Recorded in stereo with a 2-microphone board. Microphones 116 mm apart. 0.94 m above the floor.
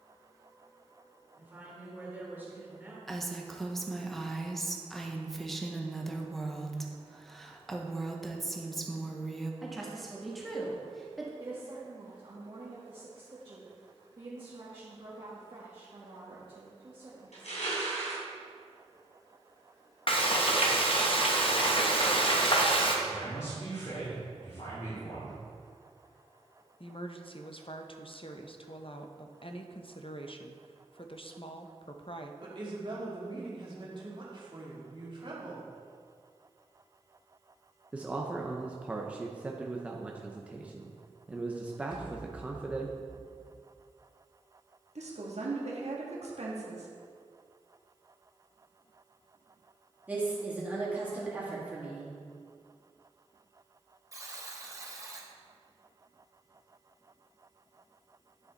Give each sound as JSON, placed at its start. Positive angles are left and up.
{"t": 1.4, "sound": "a woman speaking", "side_deg": -15, "distance_m": 2.5}
{"t": 3.1, "sound": "a woman speaking", "side_deg": 5, "distance_m": 0.8}
{"t": 9.6, "sound": "a woman speaking", "side_deg": 0, "distance_m": 1.2}
{"t": 11.4, "sound": "a woman speaking", "side_deg": -45, "distance_m": 1.4}
{"t": 17.3, "sound": "crushing", "side_deg": 80, "distance_m": 3.0}
{"t": 20.1, "sound": "frying", "side_deg": 50, "distance_m": 1.0}
{"t": 23.1, "sound": "a man speaking", "side_deg": 75, "distance_m": 3.0}
{"t": 26.8, "sound": "a woman speaking", "side_deg": 50, "distance_m": 0.5}
{"t": 32.4, "sound": "a woman speaking", "side_deg": -45, "distance_m": 1.8}
{"t": 37.9, "sound": "a man speaking", "side_deg": -10, "distance_m": 0.6}
{"t": 41.9, "sound": "an explosion", "side_deg": 40, "distance_m": 1.8}
{"t": 45.0, "sound": "a woman speaking", "side_deg": -70, "distance_m": 1.4}
{"t": 50.1, "sound": "a woman speaking", "side_deg": -15, "distance_m": 2.0}
{"t": 54.1, "sound": "a buzzer", "side_deg": -30, "distance_m": 0.9}